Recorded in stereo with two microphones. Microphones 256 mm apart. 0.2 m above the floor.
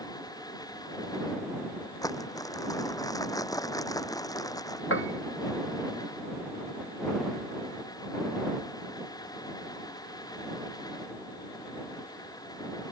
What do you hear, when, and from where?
2.0 s crumpling: 15° left (ahead or behind)
4.9 s a piano: 50° left (ahead or behind)